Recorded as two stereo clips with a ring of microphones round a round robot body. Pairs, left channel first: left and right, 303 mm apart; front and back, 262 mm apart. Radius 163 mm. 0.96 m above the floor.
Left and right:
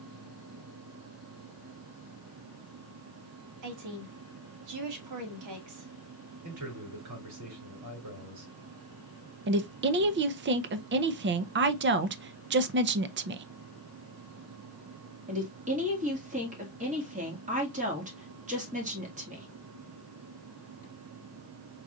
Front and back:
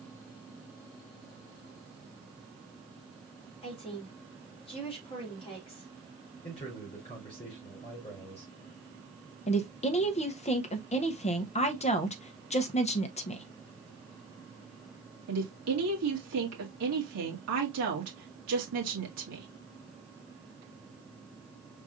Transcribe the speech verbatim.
eighteen. Jewish pudding cakes. Interlude of conversational eyebrows. And if any of you think of anything I don't, just mention it to me. And if any of you think of anything I don't, just mention it to me.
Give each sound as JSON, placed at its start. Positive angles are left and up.
{"t": 3.6, "sound": "a woman speaking", "azimuth_deg": -70, "distance_m": 1.8}
{"t": 6.4, "sound": "a man speaking", "azimuth_deg": -70, "distance_m": 3.5}
{"t": 9.5, "sound": "a woman speaking", "azimuth_deg": -55, "distance_m": 0.6}
{"t": 15.3, "sound": "a woman speaking", "azimuth_deg": -155, "distance_m": 2.0}